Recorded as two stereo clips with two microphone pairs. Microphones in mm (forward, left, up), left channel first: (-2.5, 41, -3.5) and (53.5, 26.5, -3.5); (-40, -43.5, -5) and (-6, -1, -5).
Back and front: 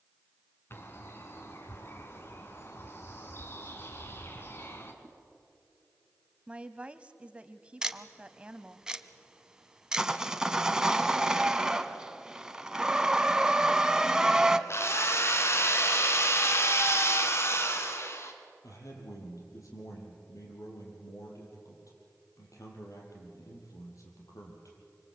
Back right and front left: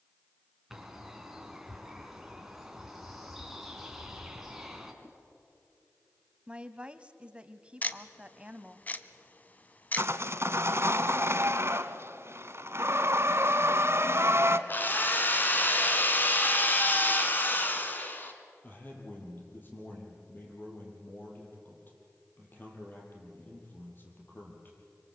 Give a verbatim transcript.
My advice is that you keep off that animal. A headwind this morning made rowing more difficult by counteracting the influence of the current.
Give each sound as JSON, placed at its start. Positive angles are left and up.
{"t": 0.7, "sound": "a bird", "azimuth_deg": 135, "distance_m": 2.5}
{"t": 5.0, "sound": "a whoosh", "azimuth_deg": -135, "distance_m": 5.0}
{"t": 6.5, "sound": "a woman speaking", "azimuth_deg": 15, "distance_m": 1.0}
{"t": 7.8, "sound": "ticking", "azimuth_deg": -85, "distance_m": 0.9}
{"t": 10.0, "sound": "sawing", "azimuth_deg": 60, "distance_m": 1.0}
{"t": 14.7, "sound": "a drill", "azimuth_deg": -170, "distance_m": 2.5}
{"t": 18.6, "sound": "a man speaking", "azimuth_deg": 180, "distance_m": 6.0}